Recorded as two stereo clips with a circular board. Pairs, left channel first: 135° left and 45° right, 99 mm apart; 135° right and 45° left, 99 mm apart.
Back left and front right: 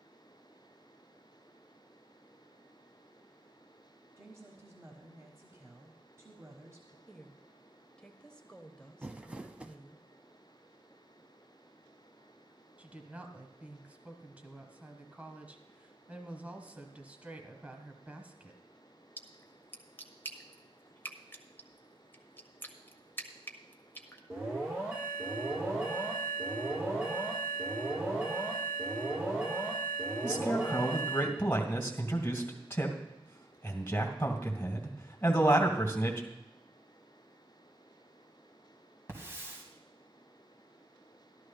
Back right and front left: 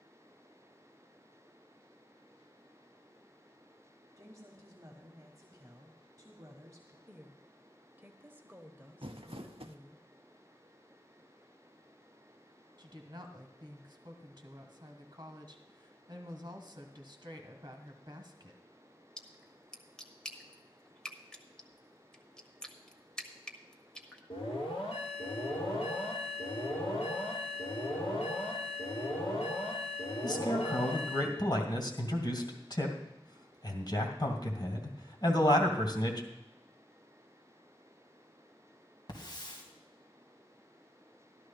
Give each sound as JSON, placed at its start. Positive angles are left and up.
{"t": 4.2, "sound": "a woman speaking", "azimuth_deg": 5, "distance_m": 1.4}
{"t": 7.1, "sound": "a woman speaking", "azimuth_deg": 70, "distance_m": 1.1}
{"t": 9.0, "sound": "crumpling", "azimuth_deg": 30, "distance_m": 0.7}
{"t": 12.8, "sound": "a woman speaking", "azimuth_deg": 25, "distance_m": 1.6}
{"t": 19.2, "sound": "a splash", "azimuth_deg": 155, "distance_m": 1.1}
{"t": 24.3, "sound": "an alarm", "azimuth_deg": -110, "distance_m": 7.0}
{"t": 30.2, "sound": "a man speaking", "azimuth_deg": -160, "distance_m": 2.0}
{"t": 39.1, "sound": "a hiss", "azimuth_deg": -105, "distance_m": 2.5}